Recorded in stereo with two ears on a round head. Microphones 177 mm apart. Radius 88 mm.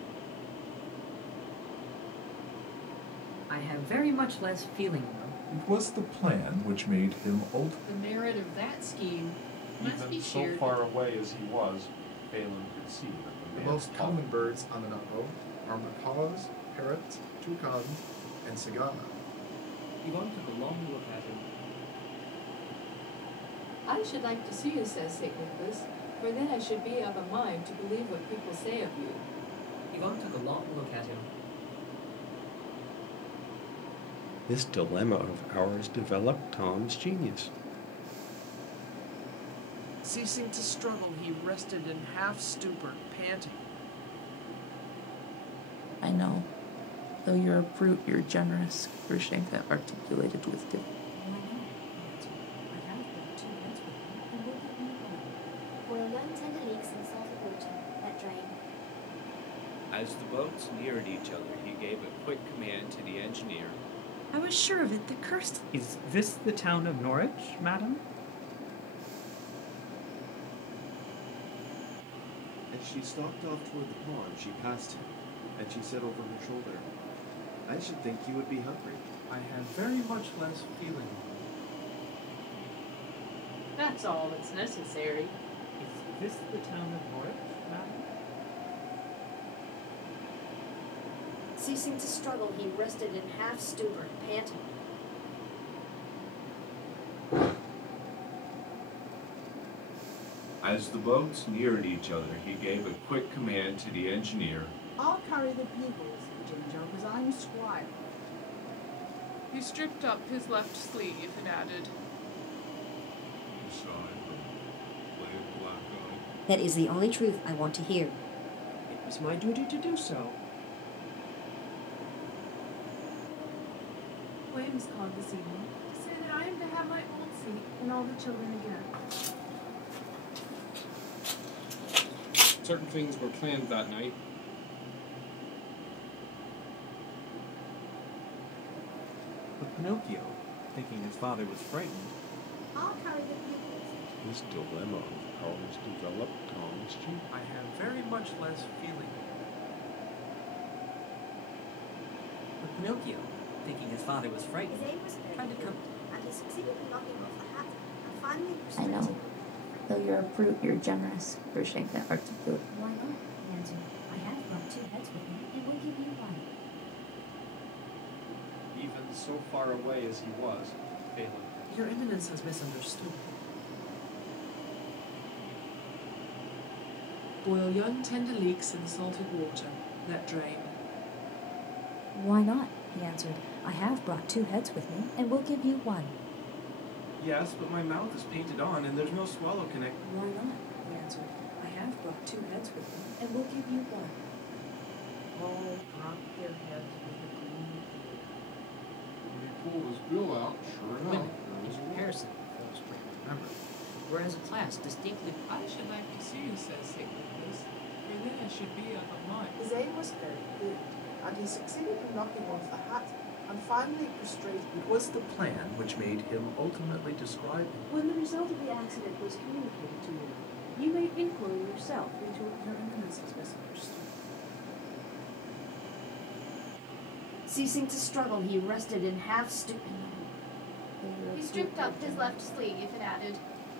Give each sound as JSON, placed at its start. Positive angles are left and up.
{"t": 3.5, "sound": "a man speaking", "side_deg": -60, "distance_m": 1.4}
{"t": 5.5, "sound": "a man speaking", "side_deg": -30, "distance_m": 1.0}
{"t": 7.9, "sound": "a woman speaking", "side_deg": 45, "distance_m": 1.4}
{"t": 9.8, "sound": "a man speaking", "side_deg": -15, "distance_m": 1.2}
{"t": 13.6, "sound": "a man speaking", "side_deg": -60, "distance_m": 1.0}
{"t": 20.0, "sound": "a man speaking", "side_deg": 35, "distance_m": 0.7}
{"t": 23.9, "sound": "a woman speaking", "side_deg": 30, "distance_m": 2.5}
{"t": 29.9, "sound": "a man speaking", "side_deg": -45, "distance_m": 1.8}
{"t": 34.5, "sound": "a man speaking", "side_deg": 40, "distance_m": 0.5}
{"t": 40.0, "sound": "a woman speaking", "side_deg": -80, "distance_m": 0.6}
{"t": 46.0, "sound": "a woman speaking", "side_deg": 60, "distance_m": 0.6}
{"t": 51.1, "sound": "a woman speaking", "side_deg": 55, "distance_m": 1.9}
{"t": 55.9, "sound": "a woman speaking", "side_deg": 10, "distance_m": 2.0}
{"t": 59.9, "sound": "a man speaking", "side_deg": 40, "distance_m": 0.6}
{"t": 64.3, "sound": "a woman speaking", "side_deg": -60, "distance_m": 0.5}
{"t": 65.7, "sound": "a man speaking", "side_deg": 45, "distance_m": 0.5}
{"t": 72.7, "sound": "a man speaking", "side_deg": -45, "distance_m": 0.6}
{"t": 79.3, "sound": "a man speaking", "side_deg": 25, "distance_m": 1.8}
{"t": 83.8, "sound": "a woman speaking", "side_deg": -5, "distance_m": 1.3}
{"t": 85.8, "sound": "a man speaking", "side_deg": 30, "distance_m": 3.0}
{"t": 91.6, "sound": "a woman speaking", "side_deg": 25, "distance_m": 2.0}
{"t": 97.3, "sound": "a thud", "side_deg": 20, "distance_m": 1.2}
{"t": 100.6, "sound": "a man speaking", "side_deg": 65, "distance_m": 1.5}
{"t": 105.0, "sound": "a woman speaking", "side_deg": 60, "distance_m": 0.6}
{"t": 109.5, "sound": "a woman speaking", "side_deg": 60, "distance_m": 0.9}
{"t": 113.6, "sound": "a man speaking", "side_deg": -55, "distance_m": 1.8}
{"t": 116.5, "sound": "a woman speaking", "side_deg": 25, "distance_m": 0.7}
{"t": 118.9, "sound": "a woman speaking", "side_deg": 35, "distance_m": 1.0}
{"t": 124.5, "sound": "a woman speaking", "side_deg": 15, "distance_m": 1.7}
{"t": 128.9, "sound": "footsteps", "side_deg": 20, "distance_m": 3.0}
{"t": 132.6, "sound": "a man speaking", "side_deg": 35, "distance_m": 1.1}
{"t": 139.6, "sound": "a man speaking", "side_deg": 10, "distance_m": 0.5}
{"t": 142.8, "sound": "a woman speaking", "side_deg": -50, "distance_m": 0.7}
{"t": 144.2, "sound": "a man speaking", "side_deg": 30, "distance_m": 0.5}
{"t": 147.3, "sound": "a man speaking", "side_deg": 70, "distance_m": 1.1}
{"t": 152.6, "sound": "a man speaking", "side_deg": 15, "distance_m": 1.2}
{"t": 154.7, "sound": "a woman speaking", "side_deg": 60, "distance_m": 1.4}
{"t": 158.8, "sound": "a woman speaking", "side_deg": -15, "distance_m": 1.0}
{"t": 162.7, "sound": "a woman speaking", "side_deg": -75, "distance_m": 1.1}
{"t": 168.7, "sound": "a man speaking", "side_deg": -40, "distance_m": 1.1}
{"t": 171.7, "sound": "a woman speaking", "side_deg": 75, "distance_m": 0.9}
{"t": 177.4, "sound": "a woman speaking", "side_deg": 60, "distance_m": 1.9}
{"t": 182.2, "sound": "a woman speaking", "side_deg": 15, "distance_m": 0.5}
{"t": 187.2, "sound": "a man speaking", "side_deg": 45, "distance_m": 1.4}
{"t": 190.0, "sound": "a woman speaking", "side_deg": -40, "distance_m": 1.4}
{"t": 195.3, "sound": "a woman speaking", "side_deg": -5, "distance_m": 1.5}
{"t": 199.3, "sound": "a man speaking", "side_deg": 30, "distance_m": 1.8}
{"t": 201.0, "sound": "a man speaking", "side_deg": 85, "distance_m": 0.9}
{"t": 205.5, "sound": "a woman speaking", "side_deg": 50, "distance_m": 2.5}
{"t": 209.6, "sound": "a woman speaking", "side_deg": -15, "distance_m": 1.9}
{"t": 214.7, "sound": "a man speaking", "side_deg": 55, "distance_m": 1.4}
{"t": 217.9, "sound": "a woman speaking", "side_deg": 5, "distance_m": 1.1}
{"t": 222.6, "sound": "a woman speaking", "side_deg": 25, "distance_m": 2.5}
{"t": 227.5, "sound": "a woman speaking", "side_deg": -5, "distance_m": 1.5}
{"t": 229.8, "sound": "a woman speaking", "side_deg": -45, "distance_m": 1.3}
{"t": 231.3, "sound": "a woman speaking", "side_deg": 5, "distance_m": 1.8}